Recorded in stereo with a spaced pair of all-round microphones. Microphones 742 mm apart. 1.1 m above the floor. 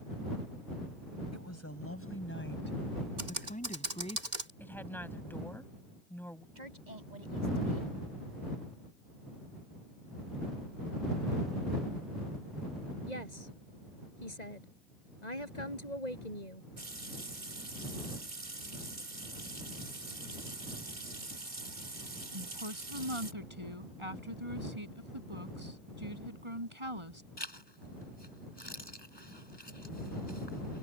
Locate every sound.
1.3 s a woman speaking: 20° left (ahead or behind); by 4.2 s 10° left (ahead or behind)
3.2 s typing on a keyboard: 75° right (ahead or behind)
4.6 s a woman speaking: 5° left (ahead or behind)
6.5 s a woman speaking: 70° right (ahead or behind)
13.1 s a woman speaking: 65° left (ahead or behind)
16.8 s a running tap: 85° right
22.3 s a woman speaking: 40° right (ahead or behind)
27.4 s a zipper: 35° left (ahead or behind)